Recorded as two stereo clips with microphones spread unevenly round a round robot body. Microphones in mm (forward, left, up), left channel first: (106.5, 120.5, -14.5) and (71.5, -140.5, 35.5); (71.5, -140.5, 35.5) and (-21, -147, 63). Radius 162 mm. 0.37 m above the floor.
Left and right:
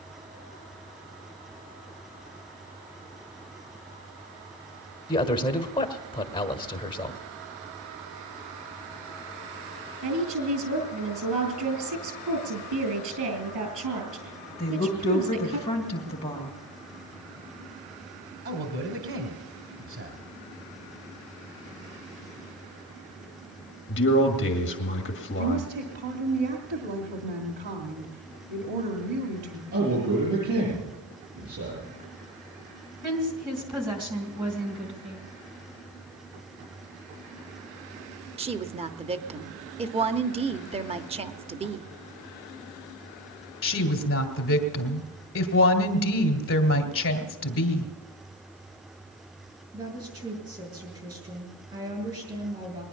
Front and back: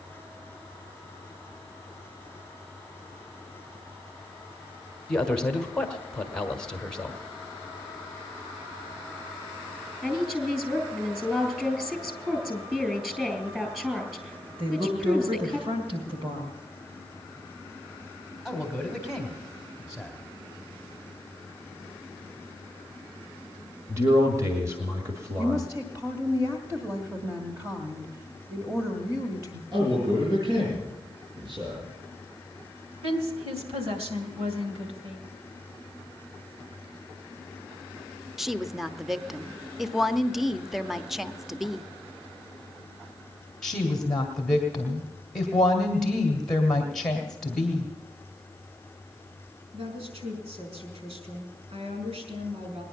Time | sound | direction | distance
5.1 | a man speaking | 45° left | 1.4 m
10.0 | a woman speaking | 90° right | 4.5 m
14.6 | a woman speaking | 140° left | 2.5 m
18.4 | a man speaking | 65° right | 1.8 m
23.9 | a man speaking | 110° left | 1.6 m
25.4 | a woman speaking | 110° right | 2.0 m
29.7 | a man speaking | 140° right | 7.5 m
33.0 | a woman speaking | straight behind | 2.5 m
38.4 | a woman speaking | 40° right | 0.8 m
43.6 | a woman speaking | 75° left | 2.5 m
49.7 | a woman speaking | 165° right | 5.5 m